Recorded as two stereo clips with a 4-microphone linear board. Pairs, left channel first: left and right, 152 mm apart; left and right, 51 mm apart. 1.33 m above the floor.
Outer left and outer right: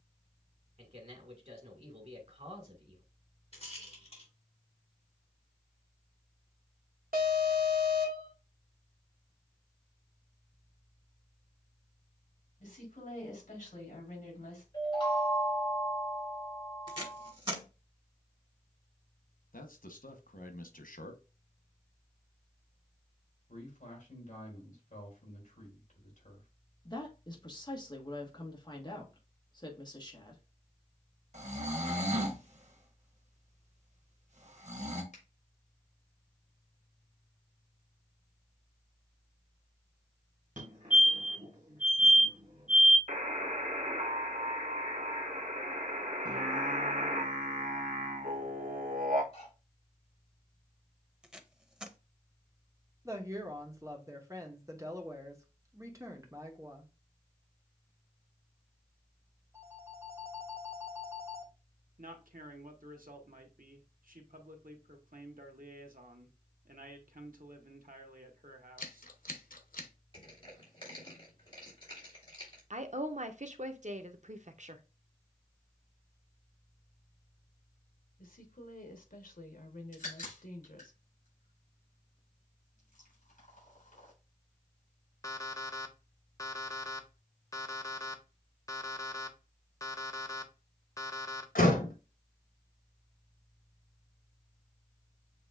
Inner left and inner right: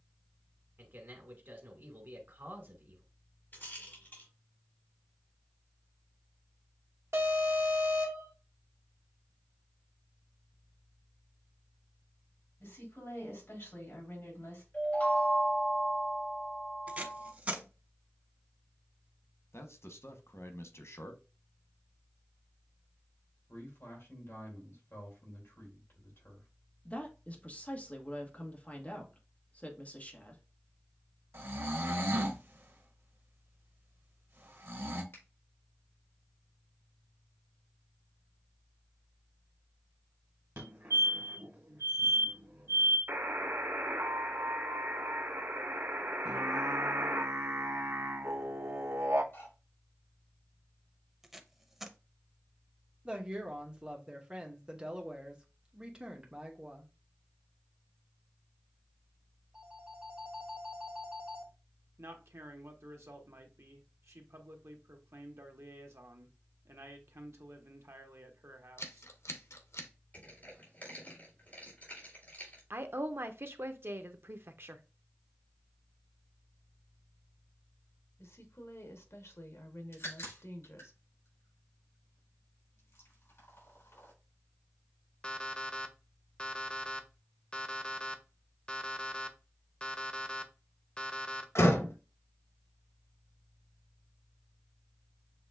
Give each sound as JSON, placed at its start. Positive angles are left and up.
{"t": 0.8, "sound": "a man speaking", "side_deg": -55, "distance_m": 1.7}
{"t": 3.5, "sound": "a rattle", "side_deg": 45, "distance_m": 3.0}
{"t": 7.1, "sound": "an alarm", "side_deg": -85, "distance_m": 1.7}
{"t": 12.6, "sound": "a woman speaking", "side_deg": 65, "distance_m": 4.0}
{"t": 14.7, "sound": "a chime", "side_deg": 30, "distance_m": 1.4}
{"t": 16.9, "sound": "tape being pulled", "side_deg": -35, "distance_m": 1.3}
{"t": 19.5, "sound": "a man speaking", "side_deg": 75, "distance_m": 1.0}
{"t": 23.5, "sound": "a man speaking", "side_deg": 60, "distance_m": 3.0}
{"t": 26.9, "sound": "a woman speaking", "side_deg": 30, "distance_m": 1.4}
{"t": 31.3, "sound": "snoring", "side_deg": -55, "distance_m": 1.0}
{"t": 35.1, "sound": "a finger snap", "side_deg": 55, "distance_m": 3.5}
{"t": 40.6, "sound": "a fire alarm", "side_deg": -65, "distance_m": 2.0}
{"t": 43.1, "sound": "a buzzer", "side_deg": -55, "distance_m": 1.0}
{"t": 46.2, "sound": "singing", "side_deg": -70, "distance_m": 0.9}
{"t": 49.3, "sound": "cutlery clinking", "side_deg": 45, "distance_m": 3.0}
{"t": 51.2, "sound": "tape being pulled", "side_deg": -5, "distance_m": 0.6}
{"t": 53.0, "sound": "a woman speaking", "side_deg": -20, "distance_m": 1.2}
{"t": 59.5, "sound": "a phone ringing", "side_deg": -20, "distance_m": 1.9}
{"t": 62.0, "sound": "a man speaking", "side_deg": -75, "distance_m": 1.1}
{"t": 68.8, "sound": "scissors", "side_deg": 80, "distance_m": 0.8}
{"t": 70.1, "sound": "crushing", "side_deg": 35, "distance_m": 3.0}
{"t": 72.7, "sound": "a woman speaking", "side_deg": -55, "distance_m": 0.7}
{"t": 78.2, "sound": "a woman speaking", "side_deg": 80, "distance_m": 1.0}
{"t": 79.9, "sound": "a crack", "side_deg": 75, "distance_m": 4.0}
{"t": 85.2, "sound": "an alarm clock", "side_deg": 25, "distance_m": 0.6}
{"t": 91.5, "sound": "a door slam", "side_deg": 80, "distance_m": 1.2}